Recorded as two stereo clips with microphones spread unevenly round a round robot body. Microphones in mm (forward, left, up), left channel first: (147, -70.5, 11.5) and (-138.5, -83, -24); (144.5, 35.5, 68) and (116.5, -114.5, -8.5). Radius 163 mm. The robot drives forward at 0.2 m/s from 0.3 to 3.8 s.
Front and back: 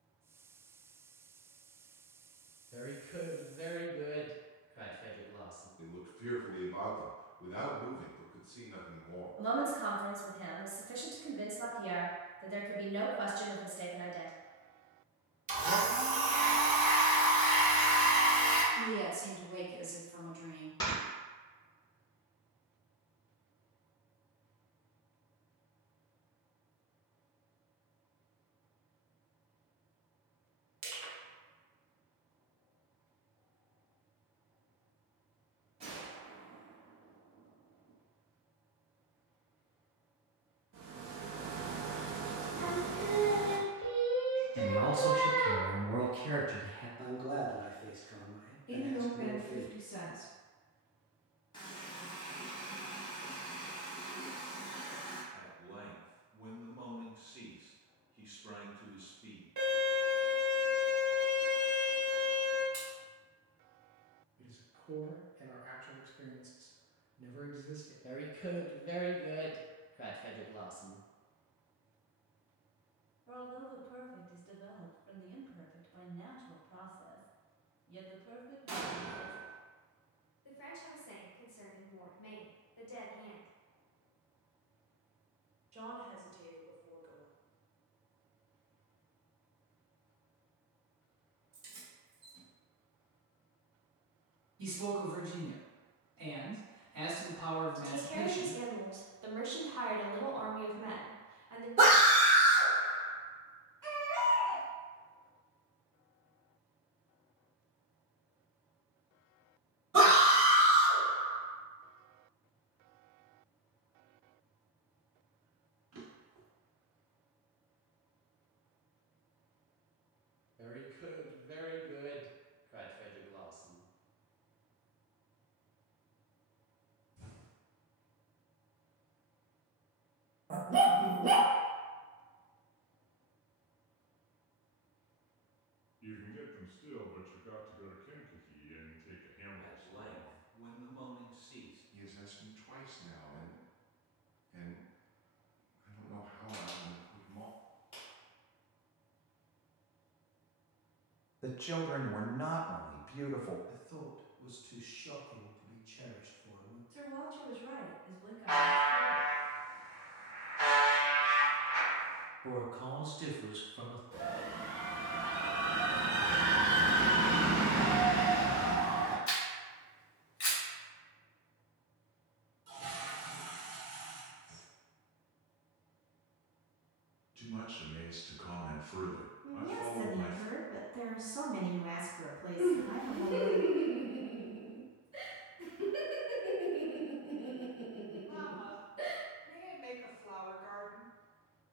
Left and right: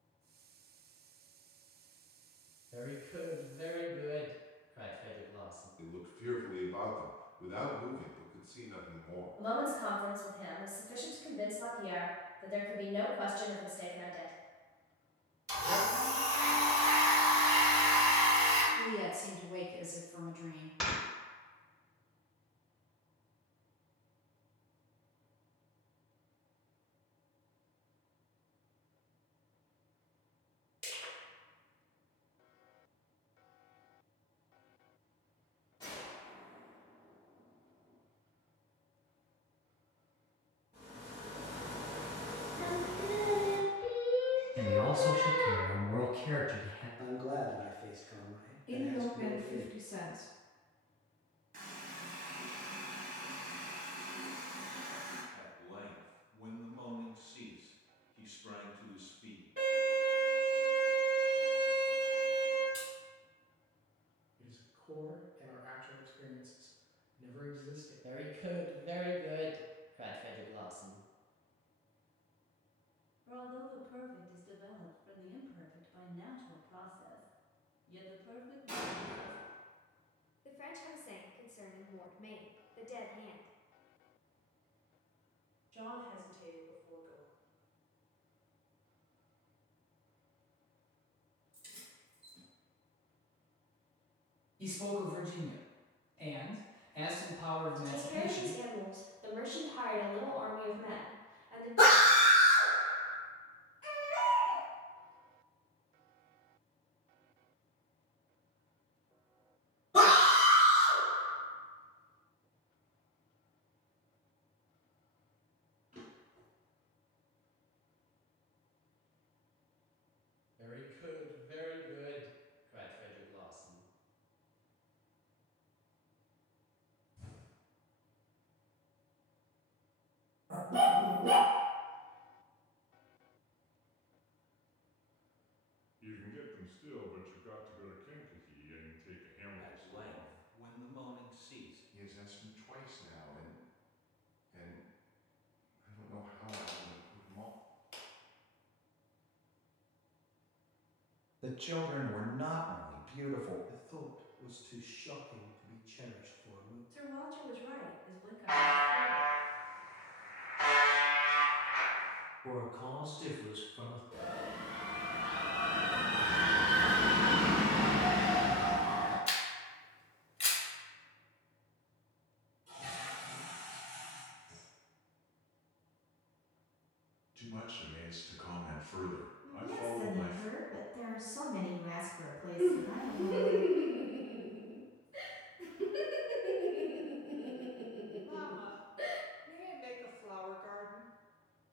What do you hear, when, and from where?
2.7 s a woman speaking: 175° right, 1.3 m
5.8 s a man speaking: 70° left, 0.9 m
9.4 s a woman speaking: 170° left, 0.8 m
15.5 s a blender: 130° right, 0.7 m
18.7 s a woman speaking: 170° right, 1.3 m
20.8 s snoring: 75° right, 0.7 m
30.8 s crushing: 140° left, 0.6 m
35.8 s a gunshot: 165° left, 0.9 m
40.7 s a rattle: 150° left, 0.9 m
42.6 s singing: 165° left, 0.5 m
44.5 s a man speaking: straight behind, 1.5 m
47.0 s a man speaking: 140° right, 0.9 m
48.7 s a woman speaking: 40° left, 0.9 m
51.5 s a running tap: 75° right, 0.6 m
55.3 s a man speaking: 105° left, 0.6 m
59.6 s a violin: 170° right, 0.9 m
62.7 s a crack: 170° left, 1.4 m
64.4 s a man speaking: 140° right, 0.6 m
68.0 s a woman speaking: 65° right, 0.5 m
73.3 s a woman speaking: 95° left, 1.1 m
78.7 s an explosion: 135° right, 0.8 m
80.5 s a woman speaking: 20° left, 0.6 m
85.7 s a woman speaking: 115° right, 0.9 m
91.5 s keys jangling: 175° left, 1.2 m
94.6 s a man speaking: 165° left, 1.3 m
97.8 s a woman speaking: 150° right, 0.9 m
101.8 s a scream: 115° left, 0.7 m
103.8 s a baby crying: 100° left, 0.9 m
109.9 s a scream: 175° right, 1.6 m
115.9 s a drawer: straight behind, 0.9 m
120.6 s a woman speaking: 120° right, 1.0 m
127.2 s an explosion: 175° left, 1.4 m
130.5 s a dog barking: 110° right, 0.5 m
136.0 s a man speaking: 60° right, 0.9 m
139.6 s a man speaking: 50° left, 0.7 m
141.9 s a man speaking: 170° right, 0.7 m
146.5 s a crack: 75° left, 0.7 m
151.4 s a man speaking: 80° right, 0.6 m
153.7 s a man speaking: straight behind, 1.0 m
156.9 s a woman speaking: 140° left, 1.0 m
158.5 s a buzzer: 175° right, 1.5 m
162.4 s a man speaking: 160° right, 0.7 m
164.1 s a scream: 130° right, 0.9 m
169.3 s a camera shutter: 45° left, 0.5 m
172.7 s a toilet flushing: 170° right, 1.0 m
177.3 s a man speaking: 120° left, 0.7 m
179.4 s a woman speaking: straight behind, 1.6 m
182.6 s laughter: 115° right, 1.3 m
188.2 s a woman speaking: straight ahead, 0.8 m